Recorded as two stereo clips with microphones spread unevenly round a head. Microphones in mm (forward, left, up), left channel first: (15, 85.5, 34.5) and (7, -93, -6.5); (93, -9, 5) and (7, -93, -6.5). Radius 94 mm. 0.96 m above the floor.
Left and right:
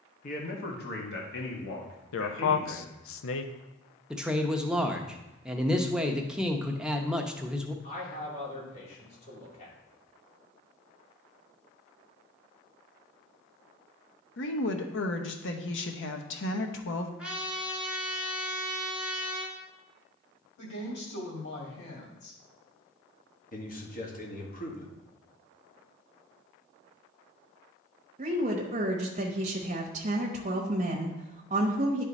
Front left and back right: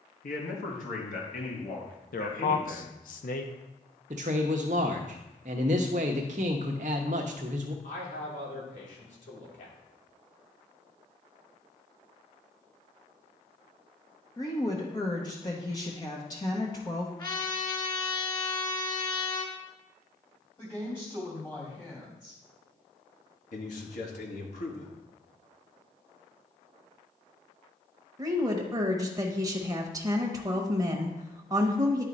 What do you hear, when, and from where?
0.2 s a man speaking: 35° left, 1.2 m; by 3.0 s 75° left, 2 m
2.1 s a man speaking: 75° left, 0.7 m
4.1 s a man speaking: 175° right, 0.7 m
7.8 s a man speaking: 30° left, 3 m
14.4 s a woman speaking: 115° left, 0.9 m
17.2 s a trumpet: straight ahead, 1.7 m
20.6 s a woman speaking: 120° left, 2.5 m
23.5 s a man speaking: 40° left, 1.7 m
28.2 s a woman speaking: 90° right, 0.9 m